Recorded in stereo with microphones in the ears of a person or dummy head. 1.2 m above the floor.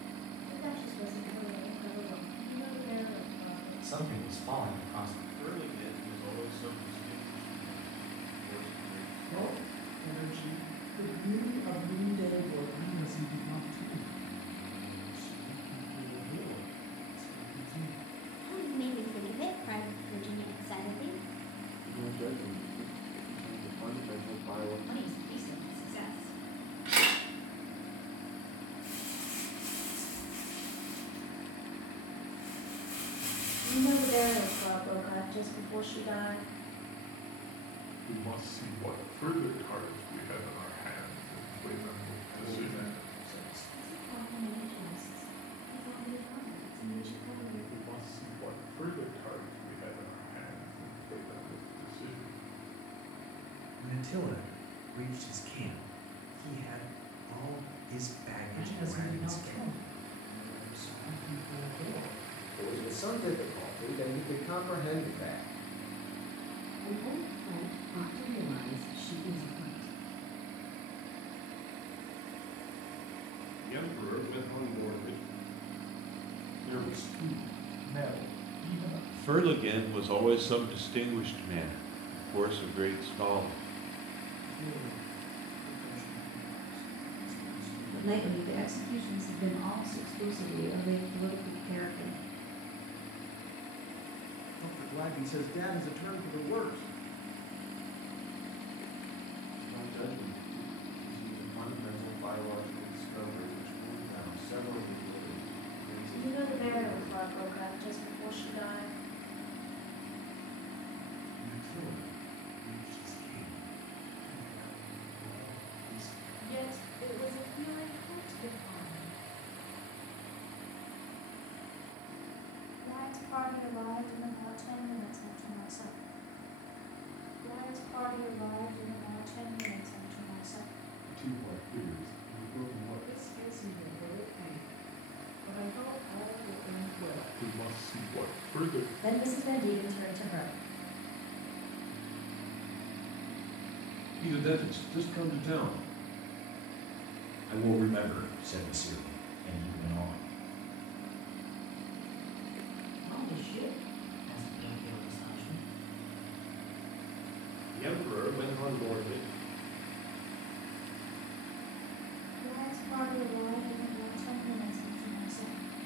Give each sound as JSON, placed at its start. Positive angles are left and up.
{"t": 0.5, "sound": "a woman speaking", "side_deg": -70, "distance_m": 1.9}
{"t": 2.4, "sound": "a woman speaking", "side_deg": 50, "distance_m": 1.1}
{"t": 3.8, "sound": "a man speaking", "side_deg": -25, "distance_m": 2.5}
{"t": 5.2, "sound": "a man speaking", "side_deg": -30, "distance_m": 0.9}
{"t": 9.3, "sound": "a woman speaking", "side_deg": -80, "distance_m": 1.2}
{"t": 12.7, "sound": "a man speaking", "side_deg": 55, "distance_m": 0.8}
{"t": 18.4, "sound": "a woman speaking", "side_deg": 25, "distance_m": 0.7}
{"t": 21.8, "sound": "a man speaking", "side_deg": -10, "distance_m": 1.4}
{"t": 24.9, "sound": "a woman speaking", "side_deg": 85, "distance_m": 2.5}
{"t": 26.9, "sound": "a camera shutter", "side_deg": -75, "distance_m": 1.7}
{"t": 28.8, "sound": "crumpling", "side_deg": 60, "distance_m": 1.6}
{"t": 33.6, "sound": "a woman speaking", "side_deg": 55, "distance_m": 2.0}
{"t": 38.1, "sound": "a man speaking", "side_deg": 35, "distance_m": 0.9}
{"t": 42.3, "sound": "a man speaking", "side_deg": 80, "distance_m": 1.9}
{"t": 43.7, "sound": "a woman speaking", "side_deg": -45, "distance_m": 2.0}
{"t": 47.7, "sound": "a man speaking", "side_deg": 20, "distance_m": 1.8}
{"t": 53.8, "sound": "a man speaking", "side_deg": -65, "distance_m": 1.0}
{"t": 58.5, "sound": "a man speaking", "side_deg": -40, "distance_m": 1.8}
{"t": 62.6, "sound": "a man speaking", "side_deg": 25, "distance_m": 0.8}
{"t": 66.8, "sound": "a woman speaking", "side_deg": 5, "distance_m": 1.4}
{"t": 73.6, "sound": "a man speaking", "side_deg": 45, "distance_m": 0.9}
{"t": 76.7, "sound": "a man speaking", "side_deg": -25, "distance_m": 0.8}
{"t": 79.1, "sound": "a man speaking", "side_deg": -30, "distance_m": 0.6}
{"t": 84.4, "sound": "a man speaking", "side_deg": -80, "distance_m": 1.6}
{"t": 87.9, "sound": "a woman speaking", "side_deg": -50, "distance_m": 0.9}
{"t": 94.6, "sound": "a man speaking", "side_deg": 50, "distance_m": 0.7}
{"t": 99.6, "sound": "a man speaking", "side_deg": 70, "distance_m": 2.0}
{"t": 106.1, "sound": "a woman speaking", "side_deg": 60, "distance_m": 1.5}
{"t": 111.4, "sound": "a man speaking", "side_deg": -15, "distance_m": 1.2}
{"t": 116.4, "sound": "a woman speaking", "side_deg": 45, "distance_m": 0.9}
{"t": 122.8, "sound": "a woman speaking", "side_deg": 65, "distance_m": 1.1}
{"t": 127.4, "sound": "a woman speaking", "side_deg": 35, "distance_m": 2.0}
{"t": 129.6, "sound": "a finger snap", "side_deg": 55, "distance_m": 0.5}
{"t": 131.1, "sound": "a man speaking", "side_deg": 35, "distance_m": 1.7}
{"t": 133.1, "sound": "a woman speaking", "side_deg": -70, "distance_m": 1.0}
{"t": 137.4, "sound": "a man speaking", "side_deg": 35, "distance_m": 0.6}
{"t": 139.0, "sound": "a woman speaking", "side_deg": 50, "distance_m": 0.8}
{"t": 144.2, "sound": "a man speaking", "side_deg": -75, "distance_m": 1.5}
{"t": 147.5, "sound": "a man speaking", "side_deg": -30, "distance_m": 0.7}
{"t": 153.0, "sound": "a man speaking", "side_deg": 65, "distance_m": 2.0}
{"t": 157.7, "sound": "a man speaking", "side_deg": -10, "distance_m": 1.3}
{"t": 162.4, "sound": "a woman speaking", "side_deg": -60, "distance_m": 1.0}